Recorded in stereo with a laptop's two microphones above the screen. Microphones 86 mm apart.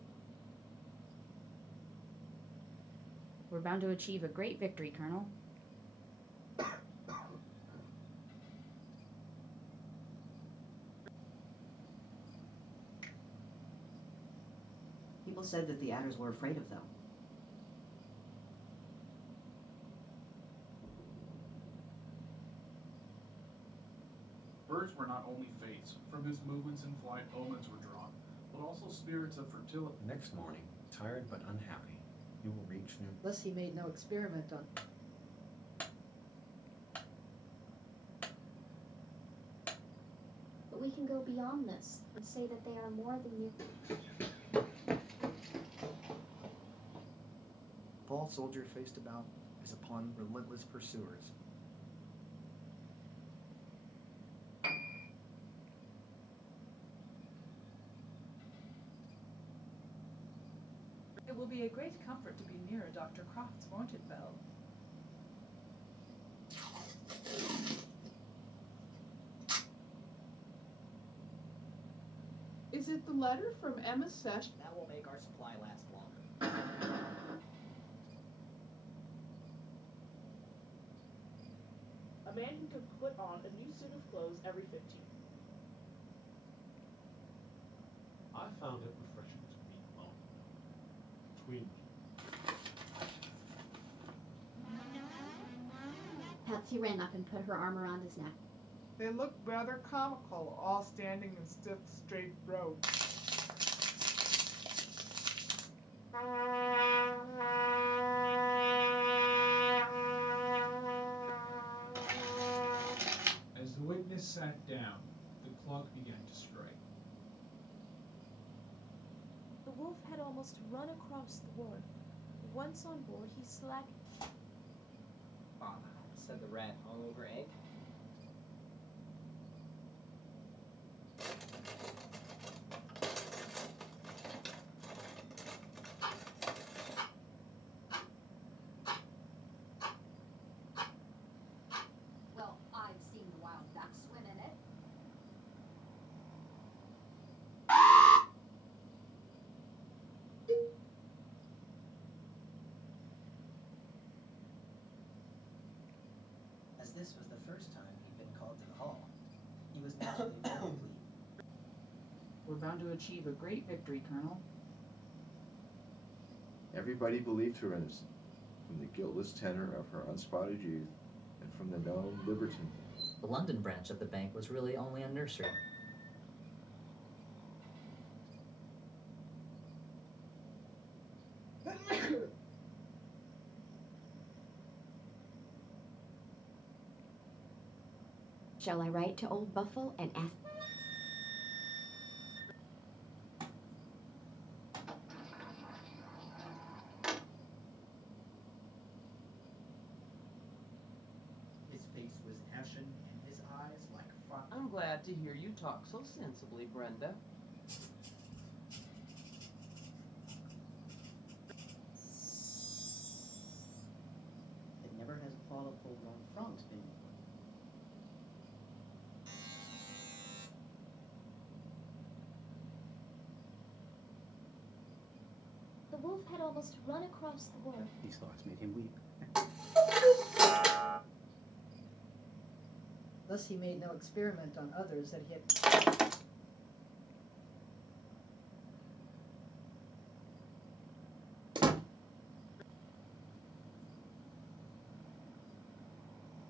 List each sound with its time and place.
3.5 s a woman speaking: 20° right (ahead or behind), 0.6 m
6.6 s a cough: 65° right (ahead or behind), 2.5 m
13.0 s a finger snap: 70° left (ahead or behind), 2.5 m
15.3 s a man speaking: 60° left (ahead or behind), 1.4 m
20.8 s a splash: 35° left (ahead or behind), 1.0 m
24.7 s a man speaking: 75° right (ahead or behind), 2.5 m
30.0 s a man speaking: 20° left (ahead or behind), 0.9 m
33.2 s a man speaking: 50° right (ahead or behind), 0.8 m
34.8 s a clunk: 20° left (ahead or behind), 1.0 m
40.7 s a woman speaking: 55° right (ahead or behind), 1.9 m
43.6 s running footsteps: 35° left (ahead or behind), 1.1 m; by 47.0 s 20° right (ahead or behind), 1.7 m
48.1 s a man speaking: 20° right (ahead or behind), 0.7 m
54.6 s a piano: 80° right, 1.0 m
61.3 s a woman speaking: 30° left (ahead or behind), 1.0 m
66.5 s tape being pulled: 65° right (ahead or behind), 1.2 m
72.7 s a woman speaking: 55° left (ahead or behind), 1.0 m
74.6 s a man speaking: 30° left (ahead or behind), 0.9 m
76.4 s a cough: 65° right (ahead or behind), 1.7 m
82.2 s a woman speaking: 80° left, 2.5 m
88.3 s a man speaking: 60° left (ahead or behind), 2.0 m
92.2 s tapping: 70° right (ahead or behind), 0.8 m
94.3 s a cupboard door: centre (ahead or behind), 1.0 m
96.5 s a woman speaking: 50° right (ahead or behind), 0.6 m
99.0 s a woman speaking: 30° left (ahead or behind), 1.0 m
102.8 s crumpling: 60° right (ahead or behind), 0.5 m
106.1 s a trumpet: 55° left (ahead or behind), 1.9 m
112.0 s crumpling: 35° right (ahead or behind), 1.7 m
113.5 s a man speaking: 75° left (ahead or behind), 3 m
119.7 s a woman speaking: 35° left (ahead or behind), 0.7 m
124.0 s tearing paper: 80° left, 2.5 m
125.6 s a man speaking: 55° left (ahead or behind), 1.0 m
131.2 s a drawer: centre (ahead or behind), 0.6 m
136.0 s ticking: 75° left (ahead or behind), 2.5 m
142.3 s a woman speaking: 65° right (ahead or behind), 2 m
147.7 s an alarm: 25° left (ahead or behind), 1.3 m
150.5 s a cowbell: 85° right, 1.9 m
156.8 s a man speaking: 80° left, 3 m
160.0 s a cough: centre (ahead or behind), 0.9 m
162.5 s a woman speaking: 40° left (ahead or behind), 1.1 m
166.7 s a man speaking: 35° left (ahead or behind), 0.9 m
171.7 s a squeak: 70° right (ahead or behind), 1.3 m
173.2 s a man speaking: centre (ahead or behind), 1.1 m
175.4 s a piano: 85° left, 2.5 m
181.7 s a sneeze: 40° right (ahead or behind), 1.3 m
188.6 s a woman speaking: 15° left (ahead or behind), 0.7 m
190.4 s a flute: 70° right (ahead or behind), 1.8 m
193.4 s a thud: 75° right (ahead or behind), 3 m
194.9 s a sliding door: 5° right (ahead or behind), 0.8 m
201.7 s a man speaking: 60° right (ahead or behind), 3 m
204.5 s a woman speaking: 55° left (ahead or behind), 0.8 m
207.7 s writing: 55° left (ahead or behind), 1.3 m
211.9 s a chime: 70° left (ahead or behind), 1.2 m
214.8 s a man speaking: 55° left (ahead or behind), 1.3 m
219.3 s a buzzer: 65° right (ahead or behind), 2 m
225.9 s a woman speaking: 50° left (ahead or behind), 1.1 m
228.0 s a man speaking: 35° right (ahead or behind), 0.7 m
229.3 s a chime: 10° right (ahead or behind), 1.3 m
233.3 s a man speaking: 50° left (ahead or behind), 1.0 m
235.5 s breaking glass: 5° right (ahead or behind), 0.7 m
241.6 s a door slam: 60° right (ahead or behind), 0.8 m